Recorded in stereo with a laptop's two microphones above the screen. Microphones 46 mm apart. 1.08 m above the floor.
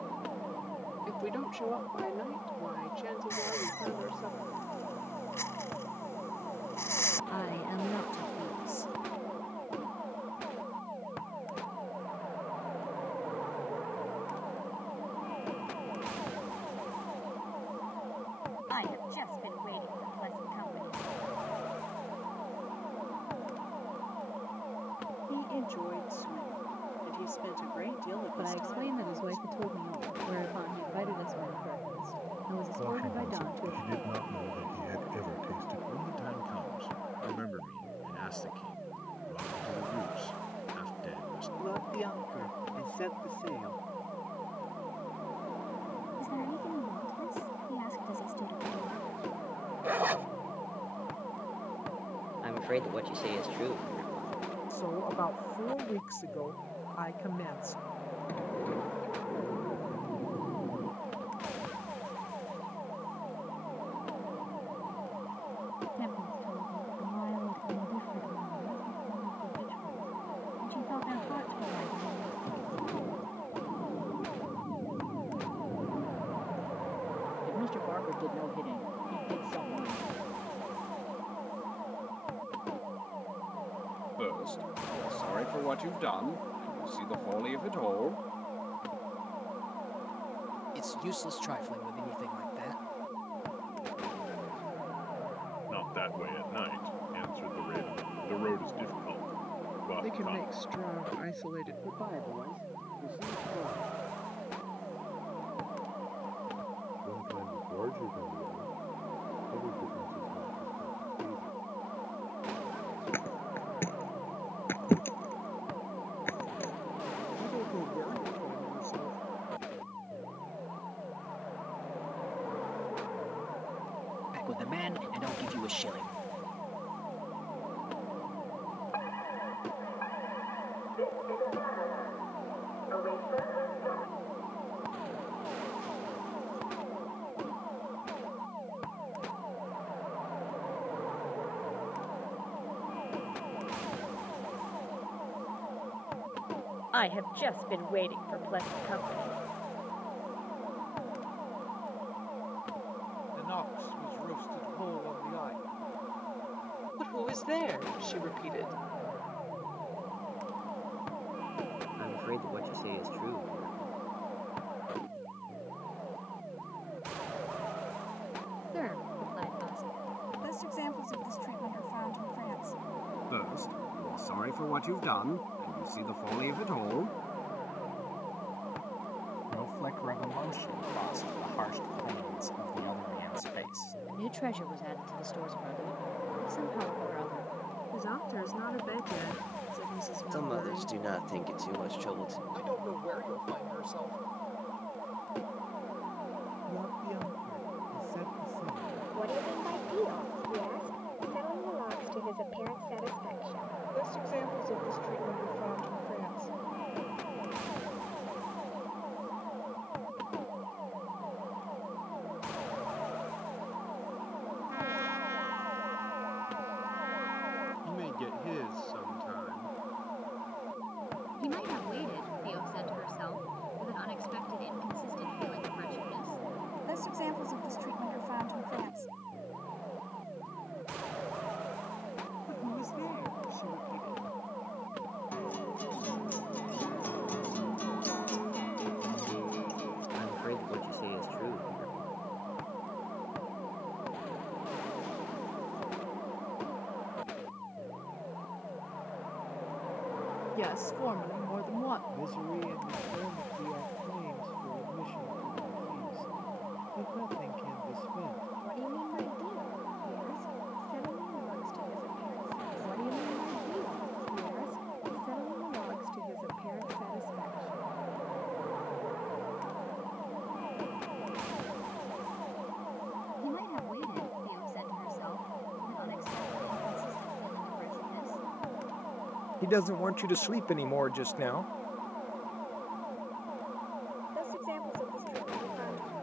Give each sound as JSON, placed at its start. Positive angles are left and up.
{"t": 1.1, "sound": "a woman speaking", "side_deg": 0}
{"t": 3.3, "sound": "a hiss", "side_deg": 65}
{"t": 7.3, "sound": "a woman speaking", "side_deg": 60}
{"t": 18.7, "sound": "a woman speaking", "side_deg": 70}
{"t": 25.3, "sound": "a woman speaking", "side_deg": 65}
{"t": 28.4, "sound": "a woman speaking", "side_deg": -80}
{"t": 32.8, "sound": "a man speaking", "side_deg": -65}
{"t": 35.9, "sound": "a man speaking", "side_deg": 15}
{"t": 41.6, "sound": "a man speaking", "side_deg": 35}
{"t": 46.2, "sound": "a woman speaking", "side_deg": 60}
{"t": 49.8, "sound": "a zipper", "side_deg": -45}
{"t": 52.4, "sound": "a man speaking", "side_deg": -25}
{"t": 54.7, "sound": "a woman speaking", "side_deg": 55}
{"t": 58.3, "sound": "a sliding door", "side_deg": 40}
{"t": 66.0, "sound": "a woman speaking", "side_deg": 45}
{"t": 72.5, "sound": "a sliding door", "side_deg": 85}
{"t": 77.5, "sound": "a man speaking", "side_deg": -15}
{"t": 84.2, "sound": "a man speaking", "side_deg": 20}
{"t": 90.8, "sound": "a man speaking", "side_deg": 0}
{"t": 95.7, "sound": "a man speaking", "side_deg": 55}
{"t": 100.0, "sound": "a woman speaking", "side_deg": 5}
{"t": 101.8, "sound": "a man speaking", "side_deg": -35}
{"t": 107.0, "sound": "a man speaking", "side_deg": -80}
{"t": 113.1, "sound": "a thud", "side_deg": 55}
{"t": 117.4, "sound": "a woman speaking", "side_deg": 65}
{"t": 124.3, "sound": "a man speaking", "side_deg": -10}
{"t": 128.9, "sound": "a fire alarm", "side_deg": 80}
{"t": 146.9, "sound": "a woman speaking", "side_deg": 40}
{"t": 153.3, "sound": "a man speaking", "side_deg": 55}
{"t": 157.0, "sound": "a woman speaking", "side_deg": 15}
{"t": 162.0, "sound": "a man speaking", "side_deg": -70}
{"t": 168.7, "sound": "a woman speaking", "side_deg": -10}
{"t": 170.4, "sound": "a woman speaking", "side_deg": 75}
{"t": 173.3, "sound": "a man speaking", "side_deg": 85}
{"t": 179.5, "sound": "a man speaking", "side_deg": 85}
{"t": 184.1, "sound": "a woman speaking", "side_deg": 15}
{"t": 187.9, "sound": "a woman speaking", "side_deg": 85}
{"t": 190.3, "sound": "a man speaking", "side_deg": 0}
{"t": 192.5, "sound": "a woman speaking", "side_deg": -25}
{"t": 196.7, "sound": "a man speaking", "side_deg": -75}
{"t": 199.2, "sound": "a woman speaking", "side_deg": -30}
{"t": 203.9, "sound": "a woman speaking", "side_deg": 25}
{"t": 214.7, "sound": "a trumpet", "side_deg": -80}
{"t": 217.8, "sound": "a man speaking", "side_deg": 15}
{"t": 221.4, "sound": "a woman speaking", "side_deg": 25}
{"t": 226.9, "sound": "a woman speaking", "side_deg": -85}
{"t": 232.5, "sound": "a woman speaking", "side_deg": 80}
{"t": 235.3, "sound": "a guitar", "side_deg": 40}
{"t": 240.2, "sound": "a man speaking", "side_deg": 60}
{"t": 250.6, "sound": "a woman speaking", "side_deg": 60}
{"t": 252.1, "sound": "a man speaking", "side_deg": 15}
{"t": 258.6, "sound": "a woman speaking", "side_deg": 15}
{"t": 262.8, "sound": "a woman speaking", "side_deg": -20}
{"t": 273.4, "sound": "a woman speaking", "side_deg": 65}
{"t": 279.6, "sound": "a man speaking", "side_deg": 60}
{"t": 284.4, "sound": "a woman speaking", "side_deg": -50}